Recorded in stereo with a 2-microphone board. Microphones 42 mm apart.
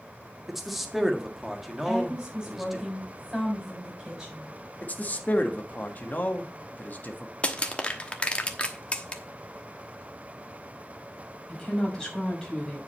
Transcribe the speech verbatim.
It's the spirit of the part, you know. Elvis was working thumbs in the kitchen. It's the spirit of the part, you know, that is difficult. I cannot describe to you the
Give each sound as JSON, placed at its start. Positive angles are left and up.
{"t": 0.5, "sound": "a man speaking", "side_deg": -5, "distance_m": 1.7}
{"t": 1.9, "sound": "a woman speaking", "side_deg": -10, "distance_m": 6.5}
{"t": 4.8, "sound": "a man speaking", "side_deg": 40, "distance_m": 1.4}
{"t": 7.4, "sound": "crushing", "side_deg": 25, "distance_m": 1.0}
{"t": 11.5, "sound": "a woman speaking", "side_deg": 15, "distance_m": 4.5}